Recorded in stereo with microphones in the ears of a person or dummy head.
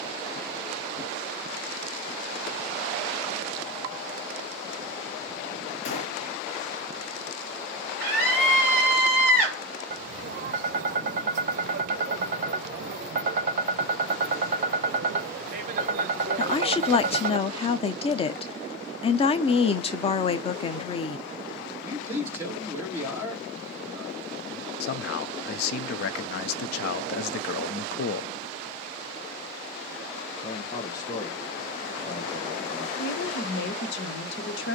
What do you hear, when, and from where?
5.8 s a gunshot: 45° left (ahead or behind), 1.1 m
8.0 s a scream: centre (ahead or behind), 3.5 m
9.9 s tapping: 45° right (ahead or behind), 0.9 m
16.4 s a woman speaking: 30° left (ahead or behind), 0.8 m
21.8 s a man speaking: 10° right (ahead or behind), 3.5 m
24.8 s a man speaking: 65° left (ahead or behind), 0.6 m
30.4 s a man speaking: 20° left (ahead or behind), 1.3 m
33.0 s a woman speaking: 70° left (ahead or behind), 1.5 m